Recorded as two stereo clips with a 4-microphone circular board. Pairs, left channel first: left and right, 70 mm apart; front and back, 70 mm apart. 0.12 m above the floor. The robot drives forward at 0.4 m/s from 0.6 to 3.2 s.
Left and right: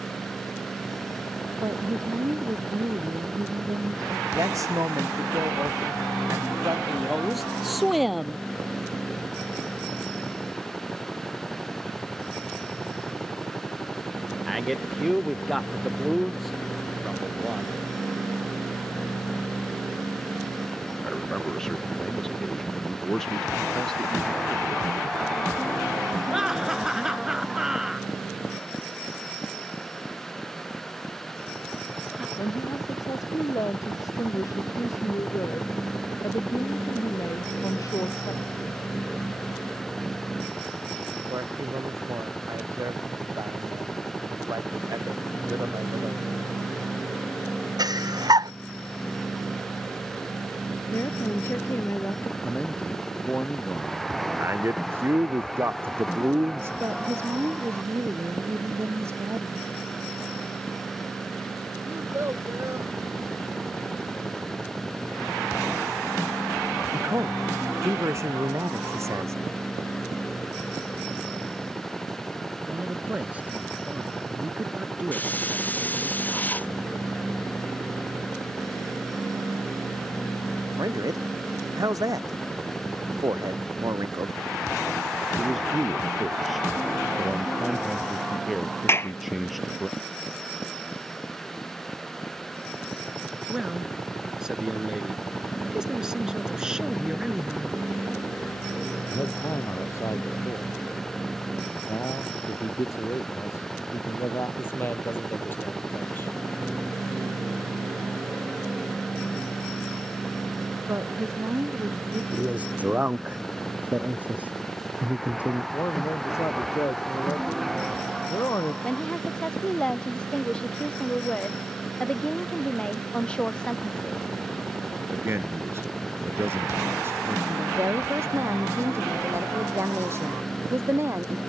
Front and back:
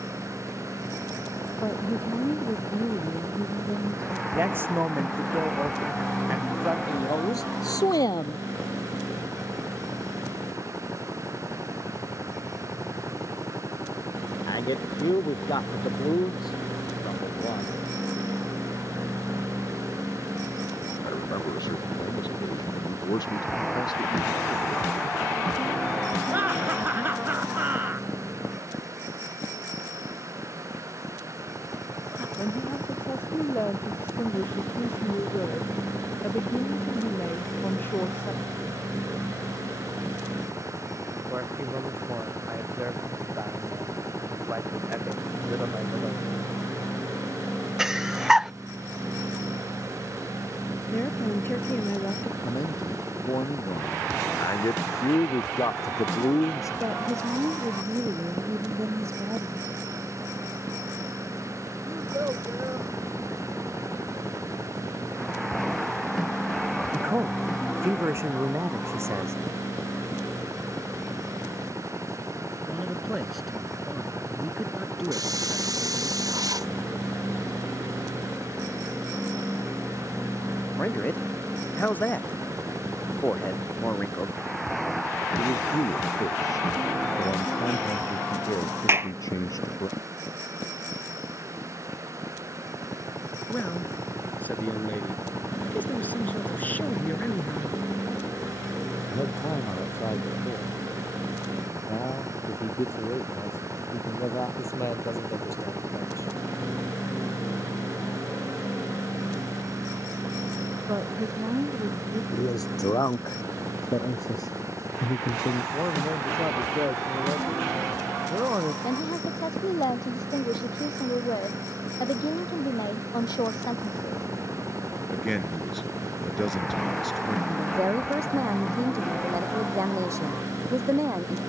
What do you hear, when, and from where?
1.6 s a woman speaking: 65° right; by 4.2 s 70° right
4.3 s a man speaking: 125° right
6.9 s a woman speaking: straight ahead
14.5 s a man speaking: 5° left
21.0 s a man speaking: 5° left
26.3 s laughter: 165° right
32.4 s a woman speaking: 60° left
41.3 s a man speaking: 120° right
47.8 s breathing: 95° right
50.9 s a woman speaking: 50° left
52.4 s a man speaking: 20° left
54.4 s a man speaking: 35° right
56.8 s a woman speaking: 135° right
61.9 s a child speaking: 135° right
66.9 s a man speaking: 135° right
72.7 s a man speaking: 90° right
75.1 s a hiss: 155° left
80.8 s a man speaking: 65° right
85.4 s a man speaking: straight ahead
88.9 s a clap: 135° left
93.5 s a man speaking: 20° right
99.1 s a man speaking: 50° left
104.6 s a man speaking: 35° left
110.9 s a woman speaking: 140° right
112.3 s a man speaking: 25° right
115.7 s a man speaking: 135° left
118.8 s a woman speaking: 15° left
125.1 s a man speaking: 85° right
127.5 s a woman speaking: 140° right